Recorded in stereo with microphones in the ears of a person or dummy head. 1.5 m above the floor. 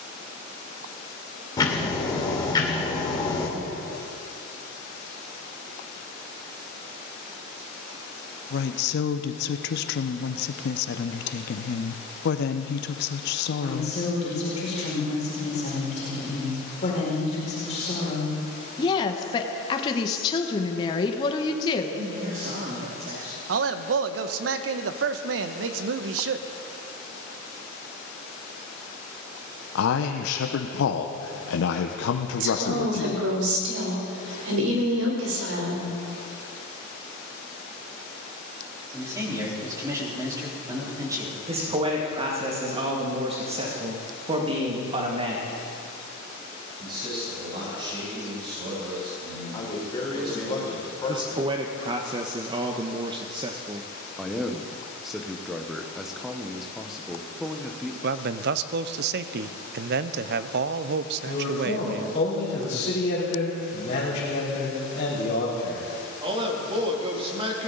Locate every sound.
1.6 s ticking: 20° left (ahead or behind), 2 m
8.5 s a woman speaking: 55° left (ahead or behind), 0.9 m
13.6 s a woman speaking: 35° left (ahead or behind), 4.5 m
18.8 s a woman speaking: 30° left (ahead or behind), 1.3 m
21.9 s a man speaking: 50° right (ahead or behind), 2.5 m
23.5 s a man speaking: 70° right (ahead or behind), 0.9 m
29.8 s a man speaking: 75° left (ahead or behind), 0.9 m
32.4 s a woman speaking: 80° right, 4 m
38.9 s a man speaking: 20° right (ahead or behind), 4.5 m
41.5 s a man speaking: 30° right (ahead or behind), 2.5 m
46.8 s a man speaking: 30° right (ahead or behind), 8 m
49.5 s a man speaking: 20° left (ahead or behind), 4.5 m
51.1 s a man speaking: 25° right (ahead or behind), 1.0 m
54.2 s a man speaking: 5° right (ahead or behind), 1.1 m
58.0 s a man speaking: 60° right (ahead or behind), 0.7 m
61.2 s a man speaking: 30° left (ahead or behind), 3.5 m
66.2 s a man speaking: 30° right (ahead or behind), 3 m